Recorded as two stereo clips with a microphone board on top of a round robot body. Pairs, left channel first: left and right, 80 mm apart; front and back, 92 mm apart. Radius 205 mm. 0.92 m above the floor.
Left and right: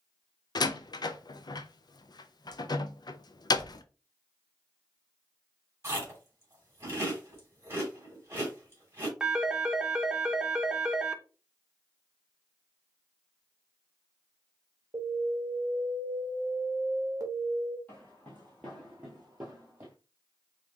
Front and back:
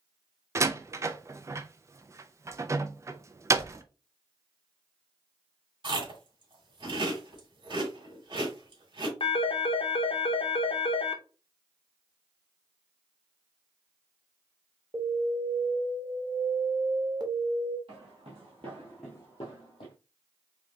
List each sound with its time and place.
0.6 s a door slam: 120° left, 0.5 m
5.8 s chewing: 150° right, 3 m
9.2 s a phone ringing: 10° right, 0.9 m
14.9 s an alarm: 140° right, 1.3 m
17.9 s footsteps: 165° left, 1.5 m; by 19.9 s 20° right, 1.3 m